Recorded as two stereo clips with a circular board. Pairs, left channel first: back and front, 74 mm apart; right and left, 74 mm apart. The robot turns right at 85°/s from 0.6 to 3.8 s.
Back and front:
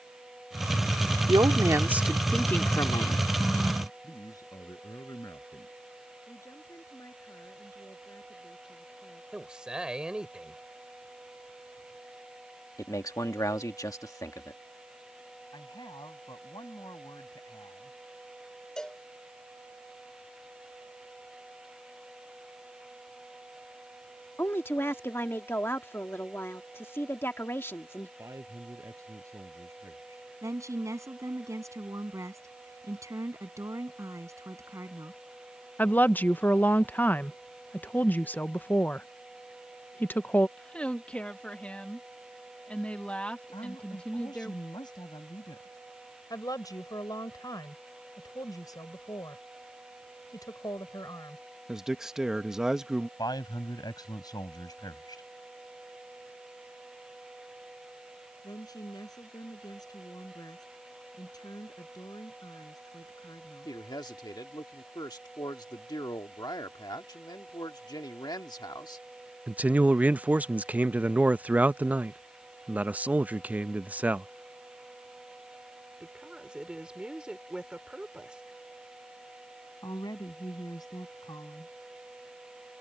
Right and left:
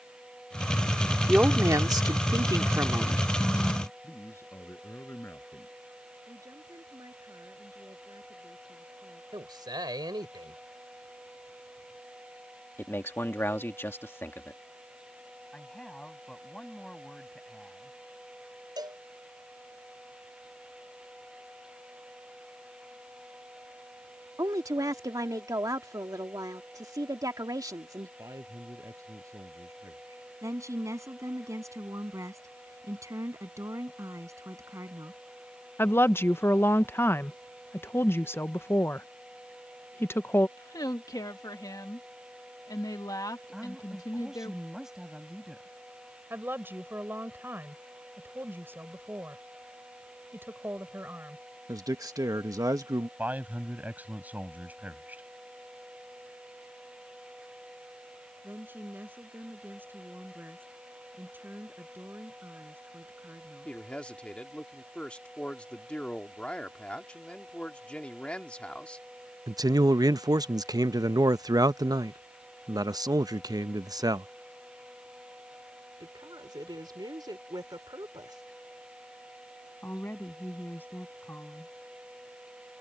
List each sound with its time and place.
1.3 s a woman speaking: 10° left; by 3.2 s 175° left
4.0 s a man speaking: 145° right
6.3 s a woman speaking: 130° left
9.3 s a man speaking: 80° left
12.8 s a man speaking: 145° right
15.5 s a man speaking: 170° right
18.8 s a cowbell: 100° left
24.4 s a woman speaking: 120° left
28.2 s a man speaking: 45° left
30.4 s a woman speaking: 45° left
35.8 s a woman speaking: 130° right
40.6 s a woman speaking: 110° right
43.5 s a woman speaking: 170° left
46.3 s a woman speaking: 150° left
51.7 s a man speaking: 80° left
53.2 s a man speaking: 155° left
58.4 s a woman speaking: 150° left
63.6 s a man speaking: 165° right
69.5 s a man speaking: 70° left
76.0 s a woman speaking: 75° left
79.8 s a woman speaking: 155° right